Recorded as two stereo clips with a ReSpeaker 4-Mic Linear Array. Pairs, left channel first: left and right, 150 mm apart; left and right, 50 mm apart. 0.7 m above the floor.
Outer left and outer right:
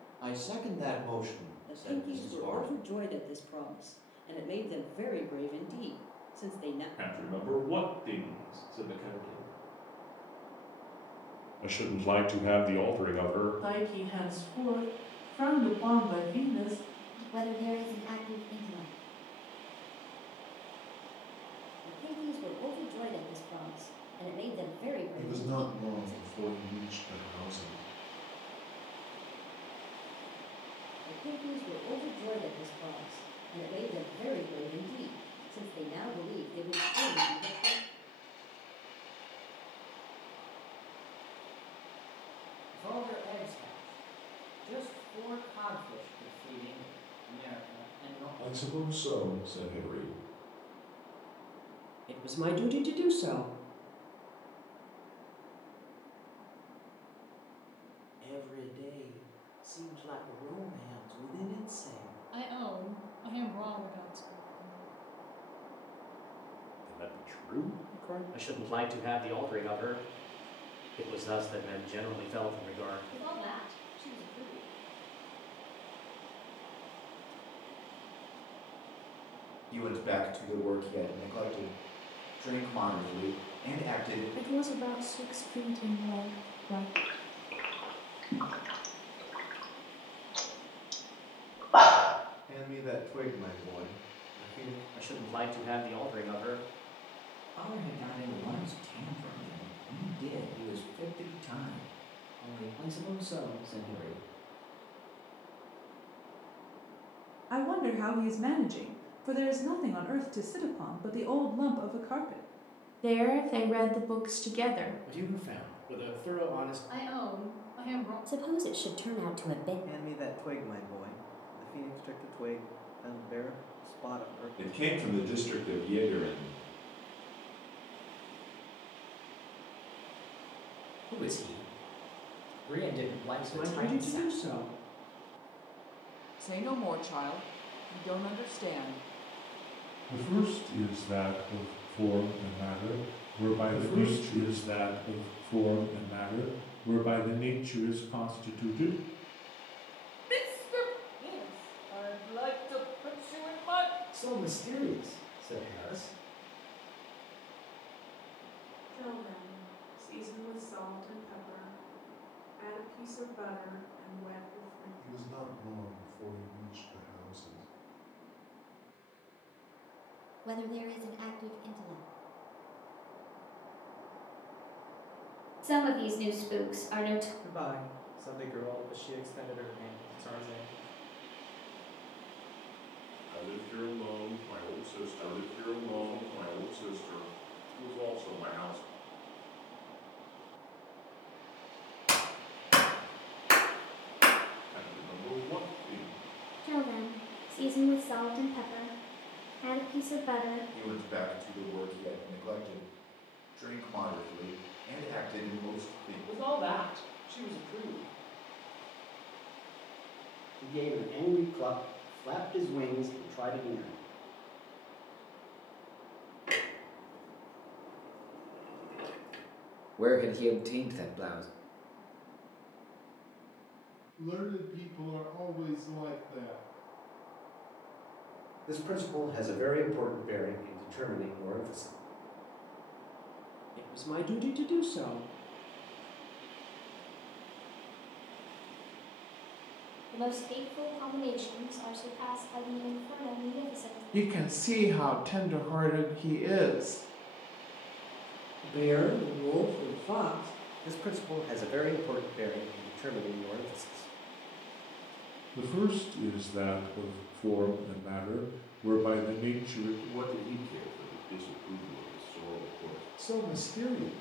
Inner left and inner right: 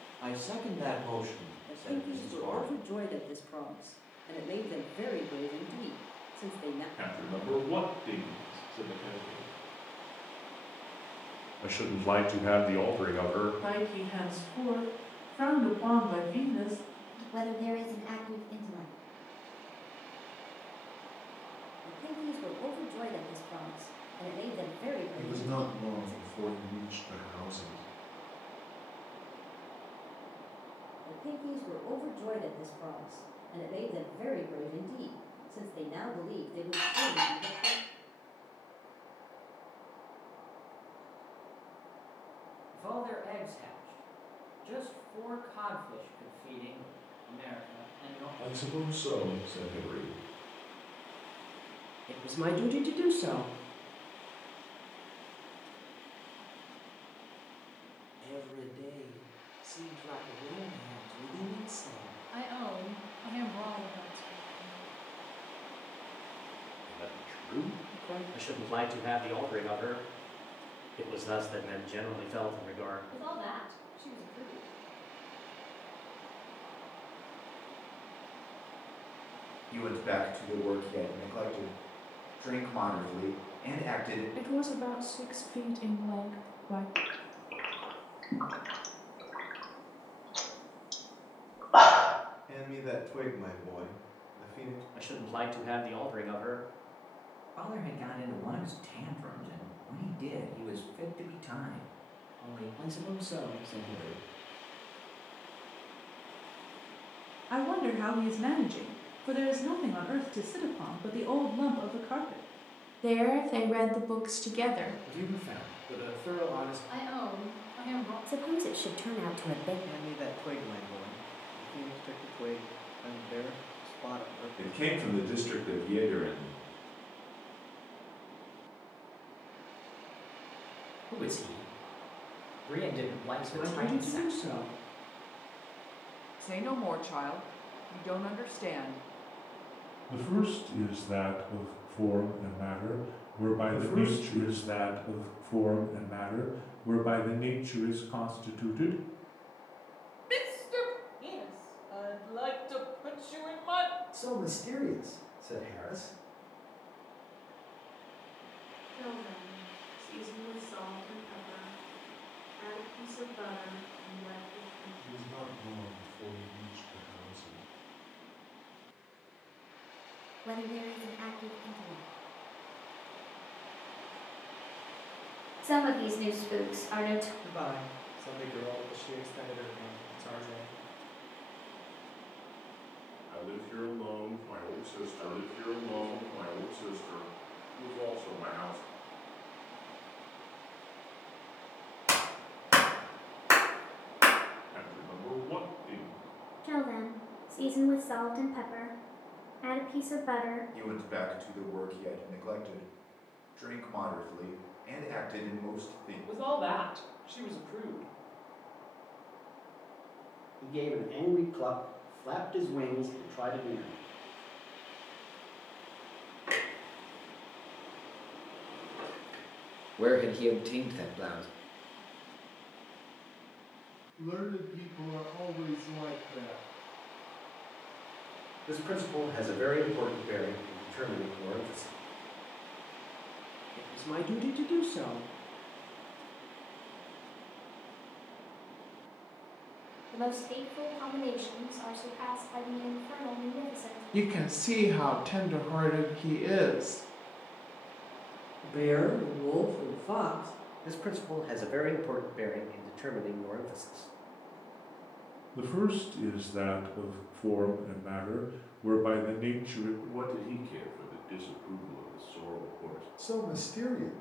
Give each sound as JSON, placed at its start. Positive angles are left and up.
{"t": 0.2, "sound": "a man speaking", "side_deg": -30, "distance_m": 0.8}
{"t": 1.7, "sound": "a woman speaking", "side_deg": 50, "distance_m": 0.7}
{"t": 7.0, "sound": "a man speaking", "side_deg": -20, "distance_m": 1.5}
{"t": 11.6, "sound": "a man speaking", "side_deg": 55, "distance_m": 0.8}
{"t": 13.6, "sound": "a woman speaking", "side_deg": 20, "distance_m": 2.0}
{"t": 17.3, "sound": "a woman speaking", "side_deg": 0, "distance_m": 0.8}
{"t": 21.9, "sound": "a woman speaking", "side_deg": -45, "distance_m": 0.8}
{"t": 25.2, "sound": "a man speaking", "side_deg": -45, "distance_m": 1.5}
{"t": 31.1, "sound": "a woman speaking", "side_deg": -55, "distance_m": 1.7}
{"t": 36.7, "sound": "dishes clattering", "side_deg": -25, "distance_m": 1.3}
{"t": 42.7, "sound": "a man speaking", "side_deg": -35, "distance_m": 0.8}
{"t": 48.4, "sound": "a man speaking", "side_deg": -60, "distance_m": 2.0}
{"t": 52.1, "sound": "a woman speaking", "side_deg": -40, "distance_m": 0.7}
{"t": 58.2, "sound": "a woman speaking", "side_deg": 10, "distance_m": 0.9}
{"t": 62.3, "sound": "a woman speaking", "side_deg": -40, "distance_m": 0.6}
{"t": 66.9, "sound": "a man speaking", "side_deg": 20, "distance_m": 0.6}
{"t": 68.3, "sound": "a man speaking", "side_deg": -5, "distance_m": 1.4}
{"t": 73.1, "sound": "a woman speaking", "side_deg": -45, "distance_m": 2.5}
{"t": 79.7, "sound": "a man speaking", "side_deg": 40, "distance_m": 1.2}
{"t": 84.3, "sound": "a woman speaking", "side_deg": 20, "distance_m": 0.7}
{"t": 87.0, "sound": "a gasp", "side_deg": 5, "distance_m": 0.9}
{"t": 92.5, "sound": "a man speaking", "side_deg": -10, "distance_m": 1.4}
{"t": 95.0, "sound": "a man speaking", "side_deg": -15, "distance_m": 0.9}
{"t": 97.6, "sound": "a man speaking", "side_deg": -40, "distance_m": 1.6}
{"t": 102.8, "sound": "a man speaking", "side_deg": -5, "distance_m": 1.1}
{"t": 107.5, "sound": "a woman speaking", "side_deg": -20, "distance_m": 0.5}
{"t": 113.0, "sound": "a woman speaking", "side_deg": 5, "distance_m": 0.8}
{"t": 115.1, "sound": "a man speaking", "side_deg": -65, "distance_m": 1.1}
{"t": 116.9, "sound": "a woman speaking", "side_deg": -20, "distance_m": 2.0}
{"t": 118.3, "sound": "a woman speaking", "side_deg": -35, "distance_m": 0.6}
{"t": 119.9, "sound": "a man speaking", "side_deg": 15, "distance_m": 0.6}
{"t": 124.6, "sound": "a man speaking", "side_deg": -45, "distance_m": 1.2}
{"t": 131.1, "sound": "a man speaking", "side_deg": 30, "distance_m": 1.0}
{"t": 133.2, "sound": "a woman speaking", "side_deg": 5, "distance_m": 1.4}
{"t": 136.4, "sound": "a woman speaking", "side_deg": 30, "distance_m": 0.5}
{"t": 140.1, "sound": "a man speaking", "side_deg": -20, "distance_m": 2.0}
{"t": 143.7, "sound": "a man speaking", "side_deg": 60, "distance_m": 1.0}
{"t": 150.3, "sound": "a woman speaking", "side_deg": 15, "distance_m": 0.6}
{"t": 154.1, "sound": "a man speaking", "side_deg": -60, "distance_m": 2.5}
{"t": 158.9, "sound": "a woman speaking", "side_deg": 25, "distance_m": 1.7}
{"t": 165.0, "sound": "a man speaking", "side_deg": -55, "distance_m": 2.5}
{"t": 170.4, "sound": "a woman speaking", "side_deg": -30, "distance_m": 0.7}
{"t": 175.6, "sound": "a woman speaking", "side_deg": -65, "distance_m": 1.9}
{"t": 177.4, "sound": "a man speaking", "side_deg": 15, "distance_m": 0.7}
{"t": 183.3, "sound": "a man speaking", "side_deg": -20, "distance_m": 2.0}
{"t": 185.2, "sound": "a man speaking", "side_deg": -35, "distance_m": 1.5}
{"t": 192.1, "sound": "a clap", "side_deg": -80, "distance_m": 1.4}
{"t": 194.7, "sound": "a man speaking", "side_deg": -25, "distance_m": 1.8}
{"t": 196.6, "sound": "a woman speaking", "side_deg": 35, "distance_m": 0.5}
{"t": 200.7, "sound": "a man speaking", "side_deg": -30, "distance_m": 1.3}
{"t": 206.3, "sound": "a woman speaking", "side_deg": -20, "distance_m": 1.6}
{"t": 210.6, "sound": "a man speaking", "side_deg": 20, "distance_m": 1.6}
{"t": 216.5, "sound": "a clunk", "side_deg": -65, "distance_m": 0.7}
{"t": 220.0, "sound": "a man speaking", "side_deg": -20, "distance_m": 0.6}
{"t": 224.2, "sound": "a man speaking", "side_deg": 45, "distance_m": 2.0}
{"t": 228.7, "sound": "a man speaking", "side_deg": -55, "distance_m": 1.5}
{"t": 233.8, "sound": "a woman speaking", "side_deg": 30, "distance_m": 0.7}
{"t": 240.1, "sound": "a woman speaking", "side_deg": -35, "distance_m": 1.1}
{"t": 244.1, "sound": "a woman speaking", "side_deg": -15, "distance_m": 0.5}
{"t": 248.6, "sound": "a woman speaking", "side_deg": 30, "distance_m": 0.7}
{"t": 250.8, "sound": "a man speaking", "side_deg": -20, "distance_m": 0.6}
{"t": 255.6, "sound": "a man speaking", "side_deg": -30, "distance_m": 0.6}
{"t": 260.0, "sound": "a man speaking", "side_deg": -30, "distance_m": 1.9}
{"t": 263.2, "sound": "a man speaking", "side_deg": 30, "distance_m": 0.9}